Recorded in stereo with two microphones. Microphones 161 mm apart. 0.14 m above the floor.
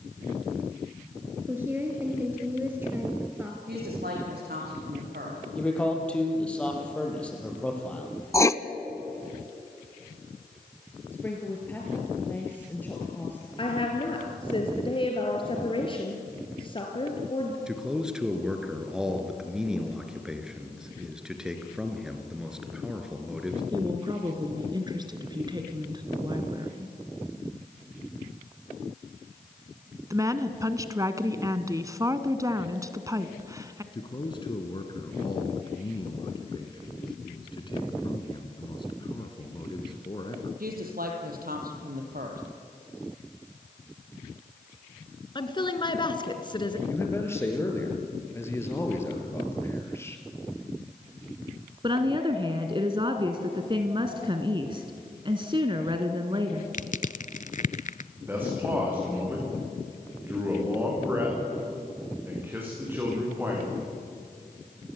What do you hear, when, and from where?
1.5 s a woman speaking: 15° right (ahead or behind), 2.5 m
3.7 s a woman speaking: 75° right (ahead or behind), 9 m
5.6 s a man speaking: 5° left (ahead or behind), 4.5 m
8.3 s writing: 20° left (ahead or behind), 0.6 m
11.1 s a woman speaking: 10° left (ahead or behind), 2.5 m
13.6 s a woman speaking: 30° left (ahead or behind), 2.5 m
17.7 s a man speaking: 5° right (ahead or behind), 2.5 m
23.7 s a woman speaking: 25° right (ahead or behind), 2.5 m
30.1 s a woman speaking: 20° right (ahead or behind), 1.0 m
33.9 s a man speaking: 30° left (ahead or behind), 1.7 m
40.6 s a woman speaking: 65° right (ahead or behind), 4 m
45.4 s a woman speaking: 30° left (ahead or behind), 1.9 m
46.9 s a man speaking: 15° left (ahead or behind), 3.5 m
51.8 s a woman speaking: 30° right (ahead or behind), 1.4 m
56.7 s crushing: 55° left (ahead or behind), 0.5 m
58.3 s a man speaking: 15° right (ahead or behind), 9.5 m